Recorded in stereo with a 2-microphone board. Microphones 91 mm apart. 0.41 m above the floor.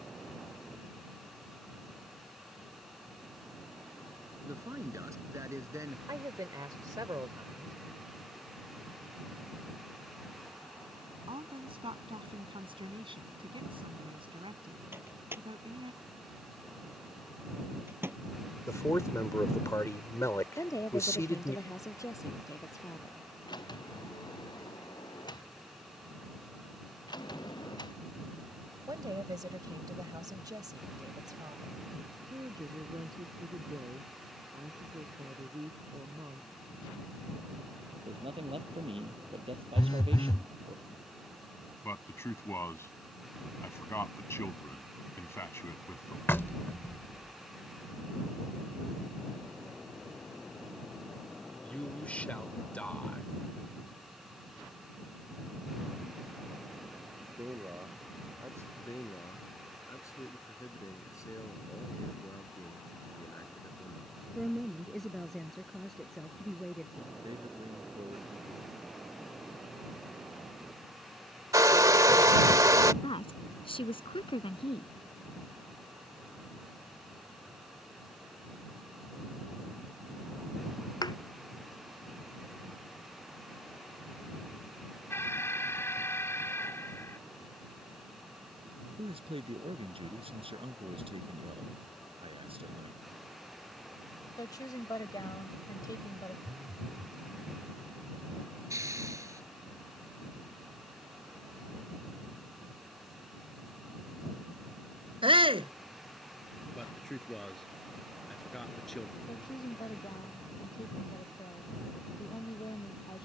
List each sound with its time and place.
4.5 s a man speaking: 35° right (ahead or behind)
6.1 s a man speaking: 45° right (ahead or behind)
11.3 s a woman speaking: 65° right (ahead or behind)
14.9 s a microwave: 25° right (ahead or behind)
18.7 s a man speaking: 35° left (ahead or behind)
20.6 s a woman speaking: 35° left (ahead or behind)
23.5 s a sliding door: 50° left (ahead or behind)
28.9 s a woman speaking: 45° right (ahead or behind)
32.2 s a woman speaking: 45° right (ahead or behind)
38.0 s a man speaking: 80° right
39.8 s a phone buzzing: 50° left (ahead or behind)
41.8 s a man speaking: 30° left (ahead or behind)
46.3 s knocking: 25° left (ahead or behind)
51.6 s a man speaking: 15° left (ahead or behind)
57.3 s a man speaking: 30° right (ahead or behind)
58.8 s a man speaking: 35° left (ahead or behind)
64.3 s a woman speaking: 5° left (ahead or behind)
67.2 s a man speaking: 55° right (ahead or behind)
71.5 s a hair dryer: 40° right (ahead or behind)
73.0 s a woman speaking: 70° left (ahead or behind)
81.0 s a thud: 45° left (ahead or behind)
85.1 s an alarm: 25° left (ahead or behind)
89.0 s a man speaking: 80° right
94.4 s a woman speaking: 45° left (ahead or behind)
96.4 s a phone buzzing: 45° right (ahead or behind)
98.7 s a hiss: 35° right (ahead or behind)
105.2 s a shout: 70° right (ahead or behind)
106.7 s a man speaking: 5° left (ahead or behind)
109.3 s a woman speaking: 55° left (ahead or behind)